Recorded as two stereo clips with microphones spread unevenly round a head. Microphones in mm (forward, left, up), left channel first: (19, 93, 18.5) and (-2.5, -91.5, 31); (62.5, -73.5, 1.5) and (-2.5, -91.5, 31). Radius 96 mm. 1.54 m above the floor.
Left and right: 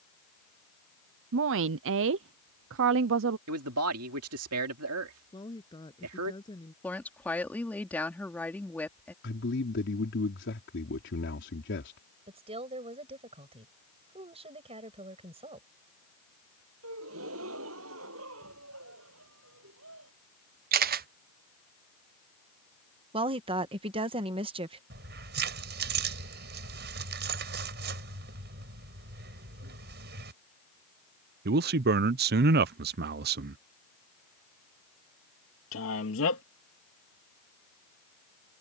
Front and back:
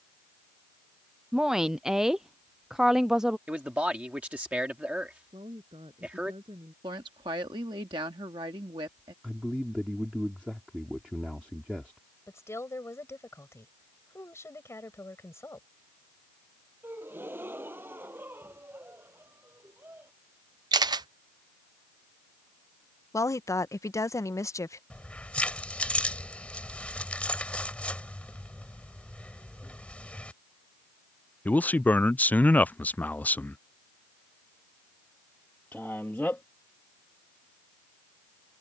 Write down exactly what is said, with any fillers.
Moin, eh? Carling was a- It was the body which despaired of the earth. Well, he thought it hurt. Florence quietly laid down her riding whip and I believed that he would do exactly what you now suggest. But still there was a difficulty. Whom should the caterpillar consult? Well, he thought, if he does any mischief... You will see Bernard soon enough, Miss Malison. Time's up.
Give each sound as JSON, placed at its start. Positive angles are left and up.
{"t": 1.3, "sound": "a woman speaking", "azimuth_deg": -75}
{"t": 3.5, "sound": "a man speaking", "azimuth_deg": -100}
{"t": 5.3, "sound": "a woman speaking", "azimuth_deg": 155}
{"t": 6.8, "sound": "a woman speaking", "azimuth_deg": 165}
{"t": 9.2, "sound": "a man speaking", "azimuth_deg": 115}
{"t": 12.3, "sound": "a woman speaking", "azimuth_deg": -35}
{"t": 16.8, "sound": "a gasp", "azimuth_deg": -115}
{"t": 20.7, "sound": "a camera shutter", "azimuth_deg": -140}
{"t": 23.1, "sound": "a woman speaking", "azimuth_deg": -35}
{"t": 24.9, "sound": "keys jangling", "azimuth_deg": -60}
{"t": 31.4, "sound": "a man speaking", "azimuth_deg": -60}
{"t": 35.7, "sound": "a man speaking", "azimuth_deg": 105}